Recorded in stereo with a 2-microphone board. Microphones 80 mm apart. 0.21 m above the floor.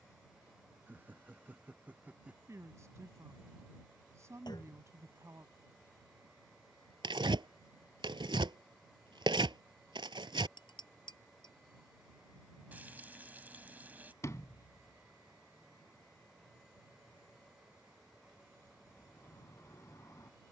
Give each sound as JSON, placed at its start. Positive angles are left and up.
{"t": 0.9, "sound": "laughter", "side_deg": -25}
{"t": 2.5, "sound": "a woman speaking", "side_deg": -40}
{"t": 4.5, "sound": "a clunk", "side_deg": 60}
{"t": 7.0, "sound": "tearing paper", "side_deg": -80}
{"t": 10.6, "sound": "dishes clattering", "side_deg": 75}
{"t": 12.7, "sound": "frying", "side_deg": -20}
{"t": 14.2, "sound": "a sliding door", "side_deg": 40}